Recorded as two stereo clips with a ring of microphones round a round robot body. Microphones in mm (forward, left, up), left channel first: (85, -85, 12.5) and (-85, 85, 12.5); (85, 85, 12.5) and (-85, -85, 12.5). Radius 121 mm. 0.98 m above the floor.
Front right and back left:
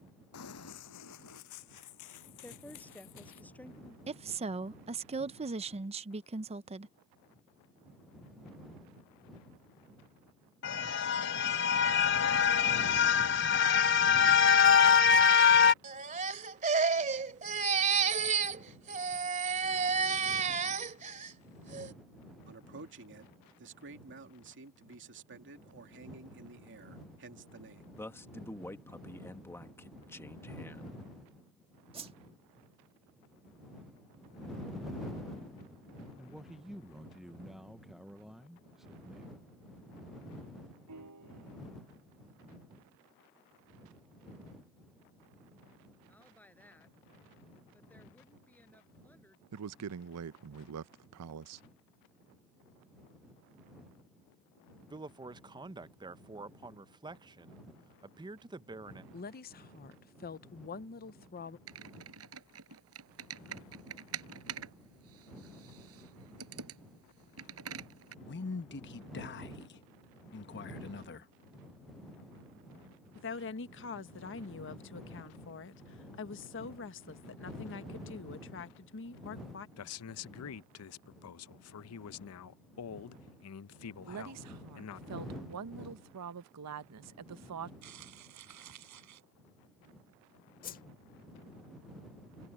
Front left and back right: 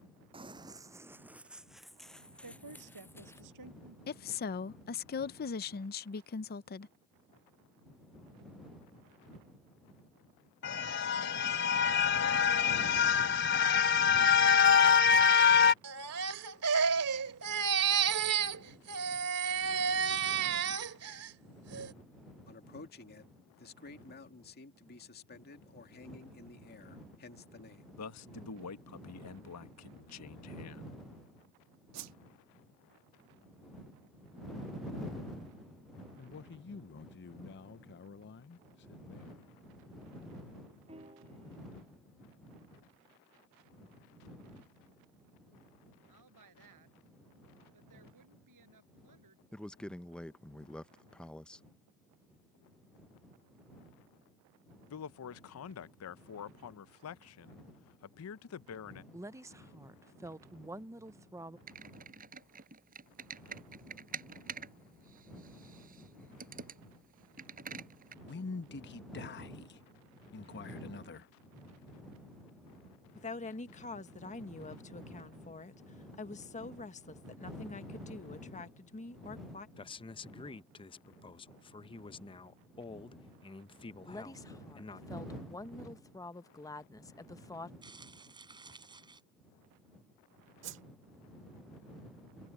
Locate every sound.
0.3 s running footsteps: 70° right; by 3.4 s 35° right
2.4 s a woman speaking: 130° right
4.1 s a woman speaking: 80° left
10.6 s a car horn: straight ahead
15.8 s a baby crying: 165° right
22.5 s a man speaking: 95° left
28.0 s a man speaking: 35° left
31.9 s a whoosh: 155° right
36.2 s a man speaking: 45° left
40.9 s a piano: 155° left
46.1 s a woman speaking: 130° right
49.5 s a man speaking: 130° left
54.9 s a man speaking: 65° left
59.1 s a woman speaking: 65° right
61.7 s typing on a keyboard: 165° left
68.2 s a man speaking: straight ahead
73.2 s a woman speaking: 15° right
79.8 s a man speaking: 25° right
84.1 s a woman speaking: 120° left
87.8 s crumpling: 150° left
90.6 s a whoosh: 100° right